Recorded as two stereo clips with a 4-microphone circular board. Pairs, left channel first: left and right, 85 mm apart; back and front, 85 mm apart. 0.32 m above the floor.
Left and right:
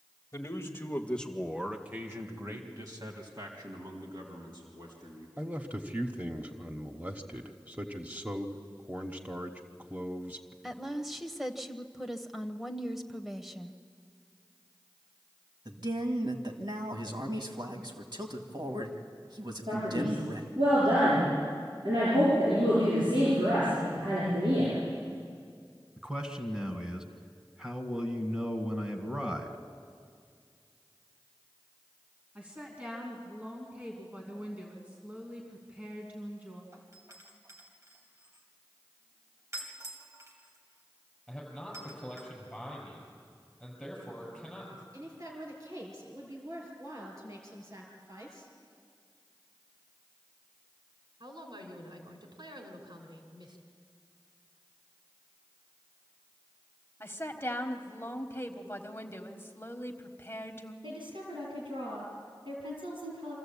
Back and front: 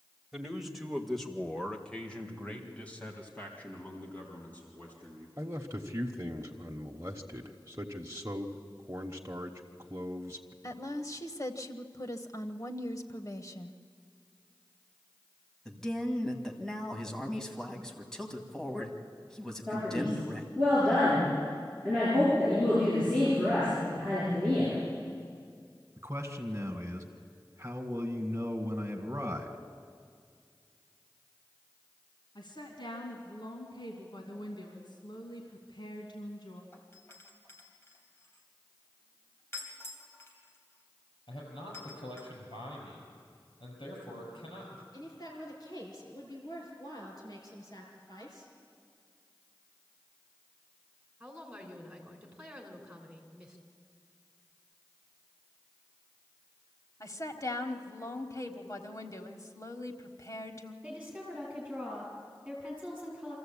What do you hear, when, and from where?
0.3 s a man speaking: 80° left, 1.6 m; by 5.3 s 110° right, 4 m
5.4 s a man speaking: 35° right, 1.2 m
10.6 s a woman speaking: 175° right, 1.1 m
15.7 s a man speaking: 100° right, 2 m
19.7 s a man speaking: 100° right, 7.5 m
26.0 s a man speaking: 15° right, 1.8 m
32.4 s a woman speaking: 165° right, 2.5 m
36.7 s a doorbell: 130° right, 2.5 m
41.3 s a man speaking: straight behind, 6 m
44.9 s a woman speaking: 140° right, 4.5 m
51.2 s a woman speaking: 80° right, 3.5 m
57.0 s a woman speaking: 145° left, 1.5 m
60.8 s a woman speaking: 80° right, 6 m